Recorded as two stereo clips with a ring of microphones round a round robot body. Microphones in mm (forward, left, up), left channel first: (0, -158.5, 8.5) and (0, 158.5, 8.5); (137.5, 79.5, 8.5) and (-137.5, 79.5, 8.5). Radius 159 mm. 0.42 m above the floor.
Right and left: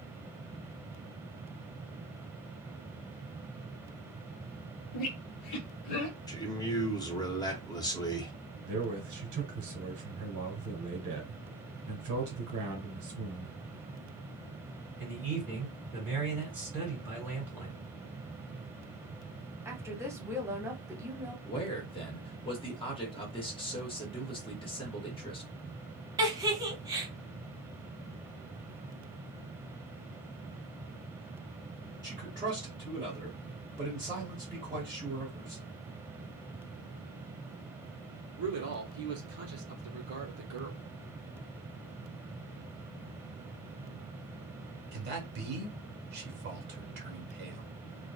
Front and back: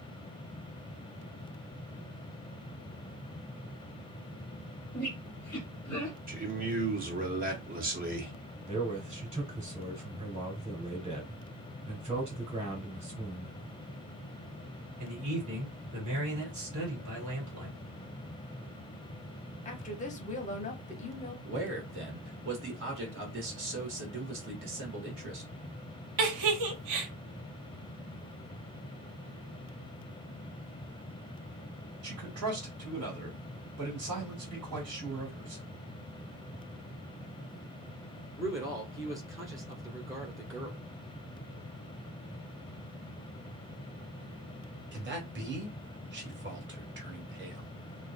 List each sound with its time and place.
4.9 s a squeak: 85° right, 0.8 m
6.3 s a man speaking: 155° right, 0.8 m
8.7 s a man speaking: 115° left, 1.5 m
15.0 s a man speaking: 175° left, 2 m
19.6 s a woman speaking: 20° left, 0.8 m
21.4 s a man speaking: 160° right, 1.2 m
26.2 s a giggle: 170° left, 0.7 m
32.0 s a man speaking: 165° left, 1.7 m
38.4 s a man speaking: 105° left, 1.6 m
44.9 s a man speaking: 140° left, 1.2 m